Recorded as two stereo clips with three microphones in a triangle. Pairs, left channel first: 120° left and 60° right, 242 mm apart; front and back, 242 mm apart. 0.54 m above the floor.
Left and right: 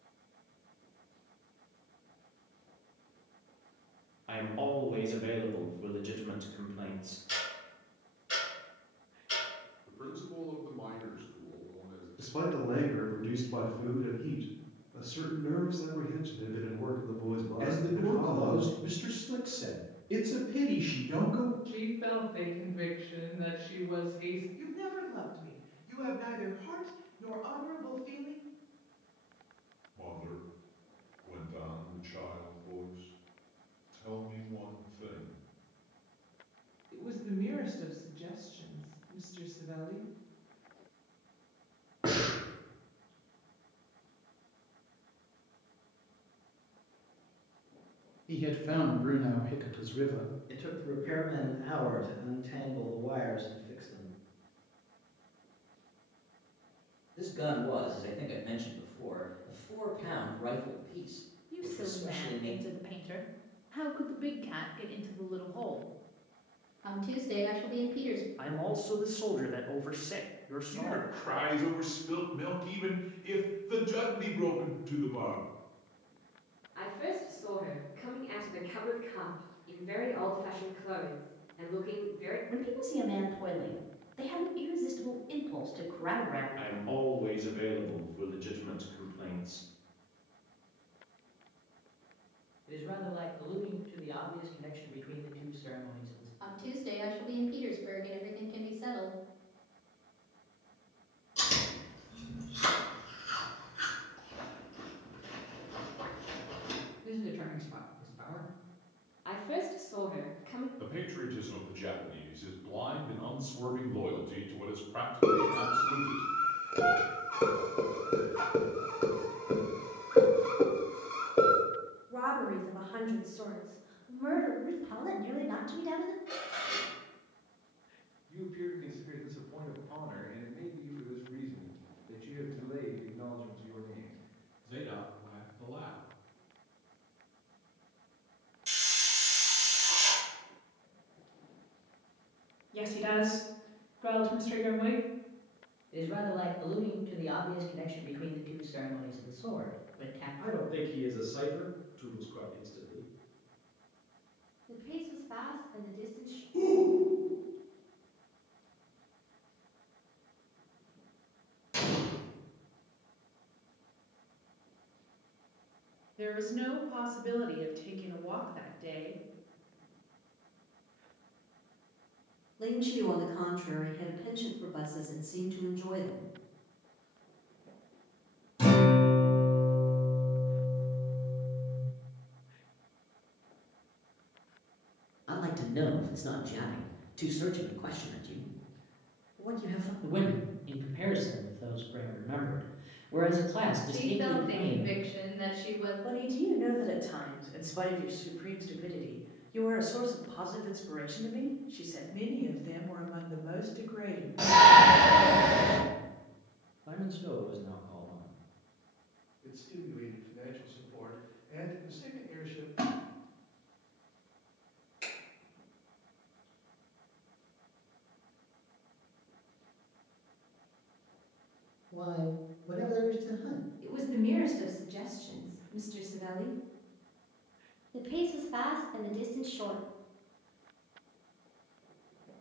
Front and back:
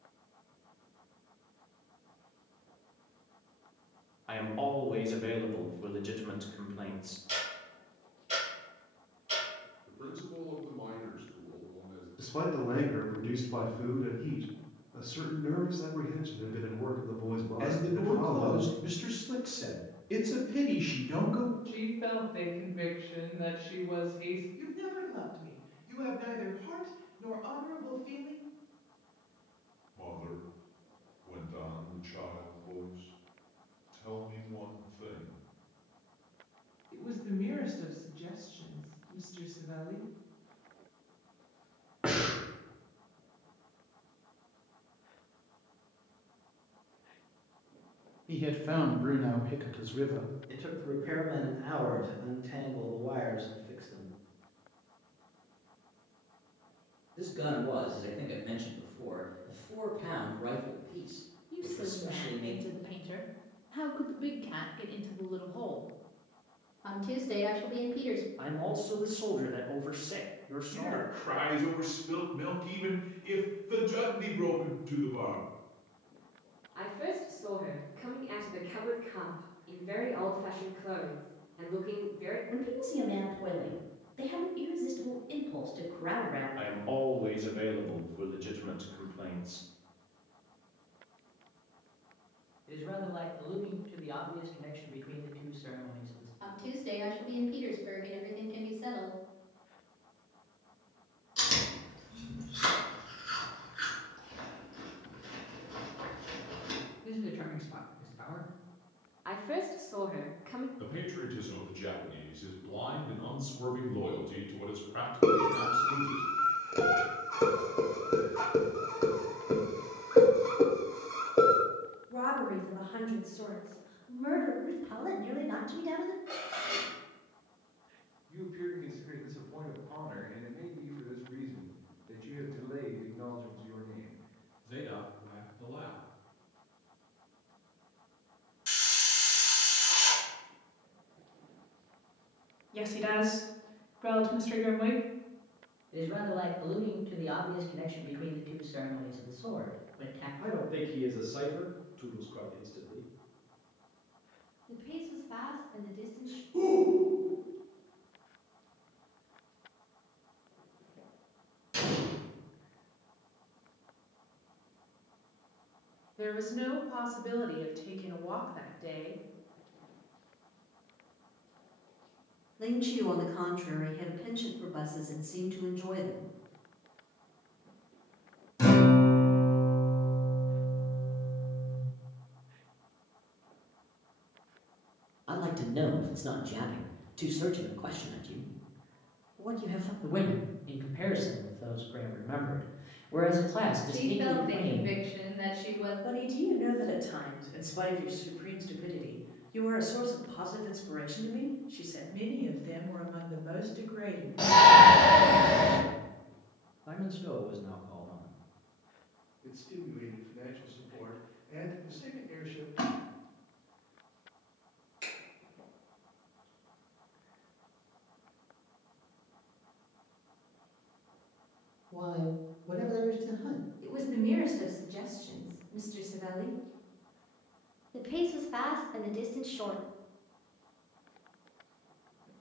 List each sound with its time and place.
4.3 s a man speaking: 90° right, 0.8 m
7.3 s ticking: 115° left, 1.6 m
9.9 s a man speaking: 140° right, 1.5 m
12.2 s a man speaking: 65° left, 0.9 m
17.6 s a man speaking: 85° right, 1.3 m
21.6 s a woman speaking: 35° right, 1.6 m
24.6 s a woman speaking: 145° left, 1.9 m
29.9 s a man speaking: 30° right, 1.6 m
36.9 s a woman speaking: 5° right, 1.0 m
42.0 s breathing: 100° right, 0.6 m
48.3 s a man speaking: 105° left, 0.8 m
50.5 s a man speaking: 105° left, 1.4 m
57.2 s a man speaking: 150° left, 1.8 m
61.5 s a woman speaking: 40° left, 0.7 m
66.8 s a woman speaking: 70° right, 0.8 m
68.4 s a man speaking: 160° right, 0.7 m
70.7 s a man speaking: 150° right, 1.8 m
76.8 s a woman speaking: 125° left, 1.2 m
82.5 s a woman speaking: 145° right, 2.0 m
86.6 s a man speaking: 130° left, 1.6 m
92.7 s a man speaking: 80° left, 1.3 m
96.4 s a woman speaking: 130° right, 1.5 m
101.4 s chewing: straight behind, 1.7 m
107.0 s a man speaking: 20° right, 0.9 m
109.2 s a woman speaking: 110° left, 0.6 m
110.8 s a man speaking: 20° left, 1.4 m
115.2 s a scream: 55° left, 0.6 m
122.1 s a woman speaking: 25° left, 1.4 m
124.6 s a woman speaking: 115° right, 0.9 m
126.3 s dishes clattering: 75° left, 1.7 m
128.3 s a man speaking: 115° right, 0.9 m
134.6 s a man speaking: 5° right, 1.7 m
138.7 s a hiss: straight ahead, 0.5 m
142.7 s a woman speaking: 85° left, 1.3 m
145.9 s a man speaking: 165° left, 1.6 m
150.4 s a man speaking: 125° left, 1.1 m
154.7 s a woman speaking: 5° left, 1.2 m
156.5 s a shout: 125° left, 0.9 m
161.7 s an explosion: 160° right, 1.0 m
166.2 s a woman speaking: 65° right, 0.7 m
172.6 s a woman speaking: 75° left, 0.9 m
178.6 s a guitar: 65° left, 1.5 m
185.3 s a man speaking: 125° left, 0.9 m
190.0 s a man speaking: 65° right, 0.8 m
193.9 s a woman speaking: 145° left, 1.4 m
196.0 s a woman speaking: 40° left, 1.1 m
202.1 s a woman speaking: 165° right, 1.1 m
204.4 s a shout: 25° right, 1.0 m
206.9 s a man speaking: 80° right, 0.7 m
209.4 s a man speaking: 60° left, 2.0 m
212.8 s a splash: 10° right, 0.8 m
215.0 s a finger snap: 155° left, 1.4 m
221.9 s a man speaking: 130° left, 1.2 m
223.8 s a woman speaking: 110° right, 1.4 m
227.9 s a woman speaking: 85° right, 0.8 m